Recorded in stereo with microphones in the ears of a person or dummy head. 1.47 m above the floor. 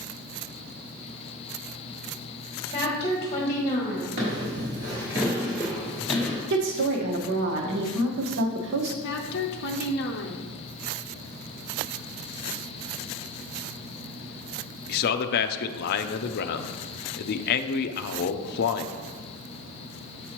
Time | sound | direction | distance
2.7 | a woman speaking | 35° left (ahead or behind) | 1.5 m
4.2 | footsteps | 30° right (ahead or behind) | 1.8 m
6.5 | a woman speaking | 60° right (ahead or behind) | 1.3 m
9.0 | a woman speaking | 55° left (ahead or behind) | 0.6 m
14.9 | a man speaking | 55° left (ahead or behind) | 0.5 m